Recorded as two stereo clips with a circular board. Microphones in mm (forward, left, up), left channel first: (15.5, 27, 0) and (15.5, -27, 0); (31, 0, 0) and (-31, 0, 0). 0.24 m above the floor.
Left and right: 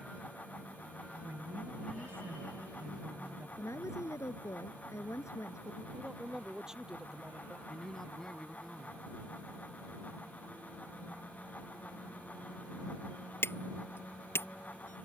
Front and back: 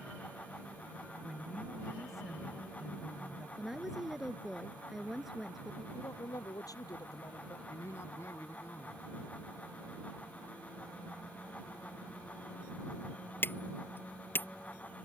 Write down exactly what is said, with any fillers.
When I was a little boy, I once went with... You don't remember what you did at the moment, but... And you're not where we were going.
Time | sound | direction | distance
1.2 | a woman speaking | 100° right | ?
3.6 | a woman speaking | 95° left | ?
5.9 | a woman speaking | 10° right | ?
7.7 | a man speaking | 15° left | ?
13.4 | hammering | 55° left | ?